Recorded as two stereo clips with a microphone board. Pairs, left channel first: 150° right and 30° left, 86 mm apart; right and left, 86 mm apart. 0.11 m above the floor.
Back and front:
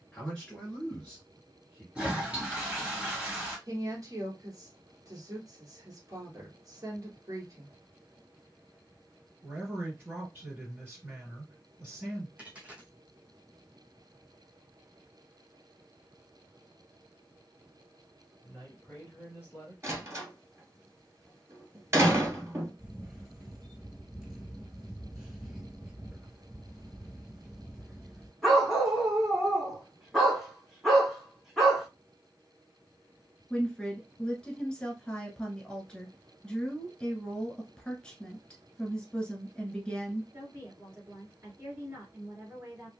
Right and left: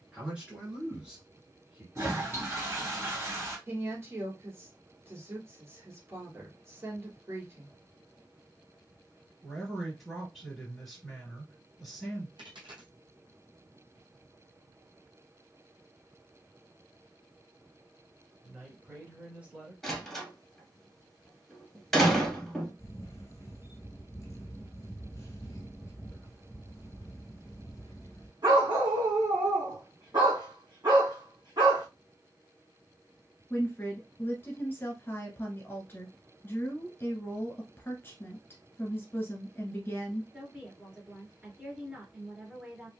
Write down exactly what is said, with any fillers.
How much do I lose? King Antiochus to Zeuxis, his father, sendeth greeting. Wherever it drops it in this manner, the sand... The knight prayed her in his letter. Winfrid lifted himself high upon the altar, drew a roll of parchment from his bosom, and began, So be it, Walter Blunt. I fear thee not in whatever way that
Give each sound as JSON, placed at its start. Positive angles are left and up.
{"t": 0.1, "sound": "a man speaking", "azimuth_deg": 150, "distance_m": 1.8}
{"t": 1.9, "sound": "a toilet flushing", "azimuth_deg": 100, "distance_m": 1.9}
{"t": 3.7, "sound": "a woman speaking", "azimuth_deg": 50, "distance_m": 1.8}
{"t": 9.4, "sound": "a man speaking", "azimuth_deg": -5, "distance_m": 1.9}
{"t": 12.4, "sound": "a dropped coin", "azimuth_deg": 105, "distance_m": 1.0}
{"t": 18.4, "sound": "a man speaking", "azimuth_deg": 155, "distance_m": 2.5}
{"t": 19.8, "sound": "a door slam", "azimuth_deg": -5, "distance_m": 1.6}
{"t": 22.8, "sound": "a camera shutter", "azimuth_deg": -50, "distance_m": 0.9}
{"t": 28.4, "sound": "a dog barking", "azimuth_deg": 120, "distance_m": 2.0}
{"t": 33.5, "sound": "a woman speaking", "azimuth_deg": -85, "distance_m": 1.1}
{"t": 40.3, "sound": "a woman speaking", "azimuth_deg": 15, "distance_m": 1.6}